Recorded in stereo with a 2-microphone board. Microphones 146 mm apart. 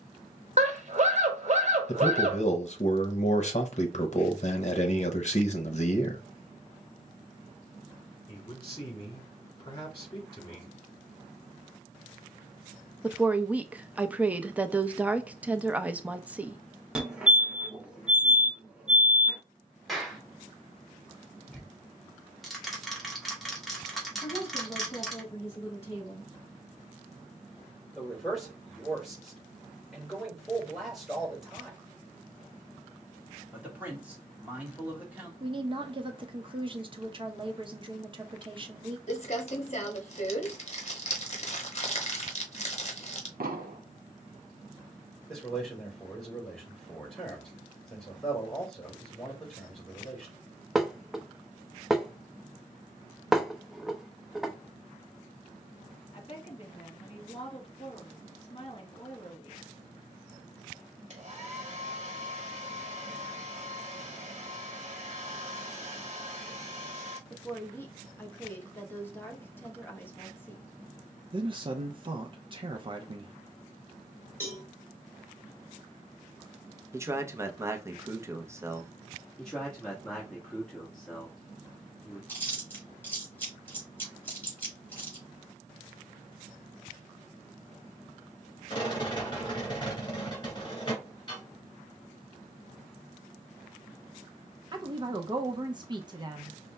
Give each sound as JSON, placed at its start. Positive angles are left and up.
{"t": 0.6, "sound": "a scream", "side_deg": -55, "distance_m": 1.2}
{"t": 1.9, "sound": "a man speaking", "side_deg": 50, "distance_m": 0.9}
{"t": 8.3, "sound": "a man speaking", "side_deg": 30, "distance_m": 2.5}
{"t": 13.0, "sound": "a woman speaking", "side_deg": -10, "distance_m": 0.6}
{"t": 16.9, "sound": "a fire alarm", "side_deg": -5, "distance_m": 1.4}
{"t": 19.9, "sound": "a clap", "side_deg": 0, "distance_m": 2.0}
{"t": 21.5, "sound": "ticking", "side_deg": 0, "distance_m": 1.8}
{"t": 24.2, "sound": "a woman speaking", "side_deg": 20, "distance_m": 3.0}
{"t": 27.9, "sound": "a man speaking", "side_deg": 0, "distance_m": 3.5}
{"t": 33.5, "sound": "a man speaking", "side_deg": -10, "distance_m": 1.9}
{"t": 35.4, "sound": "a woman speaking", "side_deg": -35, "distance_m": 0.8}
{"t": 39.1, "sound": "crumpling", "side_deg": 50, "distance_m": 1.1}
{"t": 43.4, "sound": "an explosion", "side_deg": -85, "distance_m": 0.7}
{"t": 45.3, "sound": "a man speaking", "side_deg": 5, "distance_m": 4.0}
{"t": 50.8, "sound": "dishes clattering", "side_deg": 0, "distance_m": 0.7}
{"t": 56.1, "sound": "a woman speaking", "side_deg": 35, "distance_m": 1.7}
{"t": 61.1, "sound": "a hair dryer", "side_deg": -55, "distance_m": 1.2}
{"t": 67.3, "sound": "a woman speaking", "side_deg": 15, "distance_m": 1.3}
{"t": 71.3, "sound": "a man speaking", "side_deg": -35, "distance_m": 0.6}
{"t": 74.4, "sound": "a cowbell", "side_deg": 15, "distance_m": 2.5}
{"t": 76.9, "sound": "a man speaking", "side_deg": -20, "distance_m": 0.7}
{"t": 79.4, "sound": "a man speaking", "side_deg": 5, "distance_m": 1.4}
{"t": 82.3, "sound": "chewing", "side_deg": 15, "distance_m": 4.0}
{"t": 88.7, "sound": "a rattle", "side_deg": 30, "distance_m": 2.5}
{"t": 94.7, "sound": "a woman speaking", "side_deg": -30, "distance_m": 0.7}